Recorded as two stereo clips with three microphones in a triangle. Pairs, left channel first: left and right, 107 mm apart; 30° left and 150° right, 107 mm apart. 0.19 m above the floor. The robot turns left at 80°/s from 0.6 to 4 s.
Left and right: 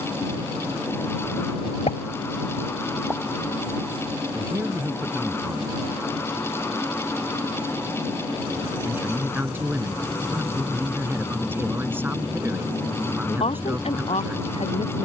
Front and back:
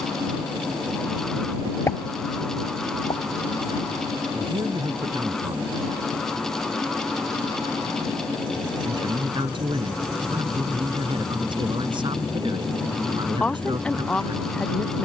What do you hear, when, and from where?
1.9 s a pop: 95° left; by 3.2 s 15° right
4.3 s a man speaking: 155° right
8.8 s a man speaking: 155° right
13.4 s a woman speaking: 110° left